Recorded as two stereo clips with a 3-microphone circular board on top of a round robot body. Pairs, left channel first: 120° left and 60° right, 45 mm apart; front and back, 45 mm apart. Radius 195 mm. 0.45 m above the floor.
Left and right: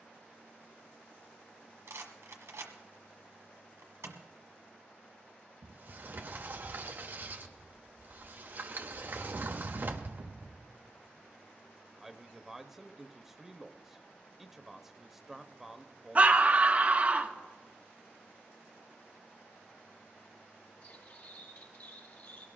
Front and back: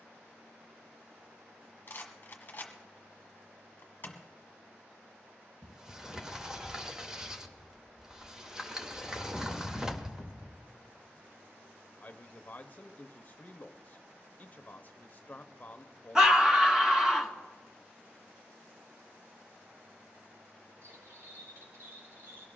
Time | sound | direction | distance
1.9 | a rattle | 50° right | 1.3 m
5.6 | a sliding door | 100° right | 0.8 m
12.0 | a man speaking | 25° left | 0.9 m
16.1 | a scream | 105° right | 1.7 m
20.8 | cutlery clinking | 160° left | 4.5 m